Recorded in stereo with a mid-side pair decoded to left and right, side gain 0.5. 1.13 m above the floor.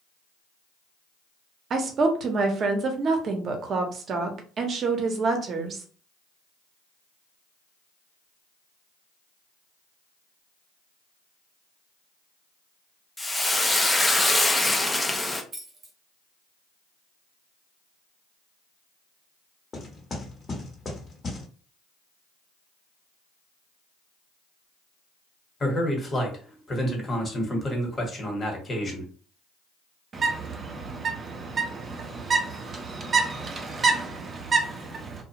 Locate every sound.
1.7 s a woman speaking: 50° right, 0.8 m
13.2 s frying: 10° left, 0.5 m
15.5 s keys jangling: 45° right, 1.1 m
19.7 s knocking: 35° left, 1.1 m
25.6 s a man speaking: 30° left, 1.3 m
30.1 s a bird: 40° right, 0.6 m